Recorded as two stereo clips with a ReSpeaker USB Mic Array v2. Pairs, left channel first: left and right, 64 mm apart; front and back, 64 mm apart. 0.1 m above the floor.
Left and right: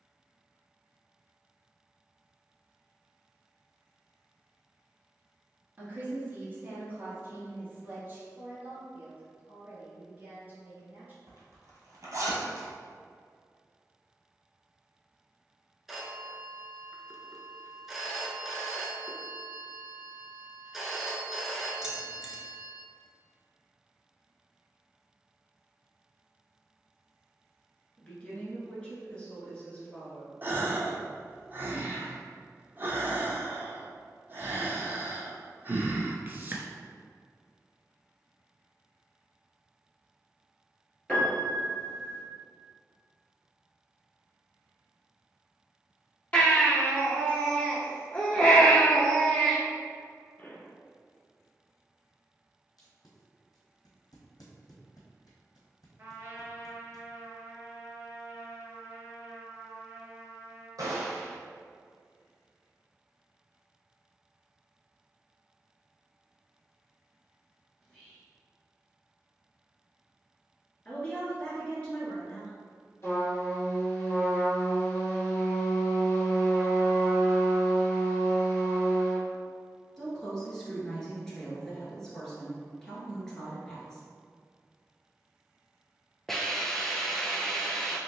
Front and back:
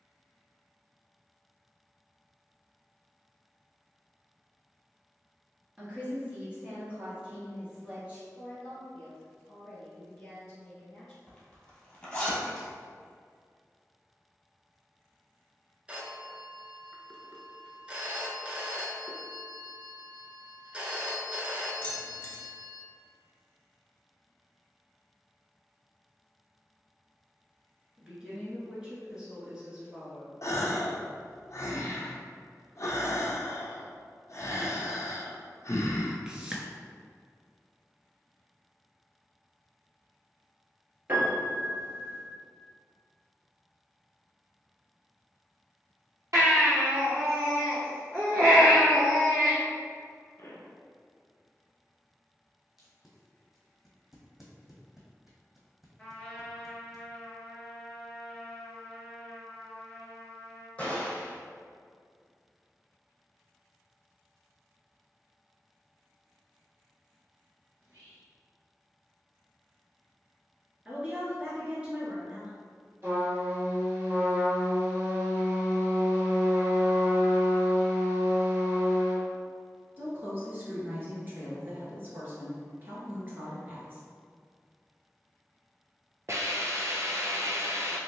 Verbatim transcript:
On Christmas Eve, Santa Claus came in his sledge. For in Longfield, already we began to make a natural. The beginning of which epistle is as follows. I will be off back again to my work now. Still closely scrutinizing the trail of the Headless Horseman, Calhoun trotted past.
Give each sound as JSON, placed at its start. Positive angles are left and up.
{"t": 5.8, "sound": "a woman speaking", "azimuth_deg": -125, "distance_m": 1.6}
{"t": 8.3, "sound": "a woman speaking", "azimuth_deg": -80, "distance_m": 1.5}
{"t": 11.3, "sound": "a zipper", "azimuth_deg": -70, "distance_m": 1.4}
{"t": 15.9, "sound": "a phone ringing", "azimuth_deg": -170, "distance_m": 0.7}
{"t": 21.8, "sound": "keys jangling", "azimuth_deg": -5, "distance_m": 0.9}
{"t": 28.0, "sound": "a woman speaking", "azimuth_deg": 125, "distance_m": 1.2}
{"t": 30.4, "sound": "a gasp", "azimuth_deg": -35, "distance_m": 0.6}
{"t": 36.3, "sound": "a whoosh", "azimuth_deg": -115, "distance_m": 0.5}
{"t": 41.1, "sound": "a piano", "azimuth_deg": 150, "distance_m": 1.3}
{"t": 46.3, "sound": "a baby crying", "azimuth_deg": 150, "distance_m": 1.7}
{"t": 50.4, "sound": "a pop", "azimuth_deg": 35, "distance_m": 0.8}
{"t": 52.8, "sound": "tape being pulled", "azimuth_deg": 95, "distance_m": 1.1}
{"t": 56.0, "sound": "a trumpet", "azimuth_deg": -70, "distance_m": 1.7}
{"t": 60.8, "sound": "a gunshot", "azimuth_deg": -65, "distance_m": 1.1}
{"t": 67.8, "sound": "whispering", "azimuth_deg": 180, "distance_m": 1.7}
{"t": 70.8, "sound": "a woman speaking", "azimuth_deg": 135, "distance_m": 1.4}
{"t": 73.0, "sound": "a trumpet", "azimuth_deg": 135, "distance_m": 2.0}
{"t": 80.0, "sound": "a woman speaking", "azimuth_deg": 165, "distance_m": 1.3}
{"t": 86.3, "sound": "a hiss", "azimuth_deg": 175, "distance_m": 0.6}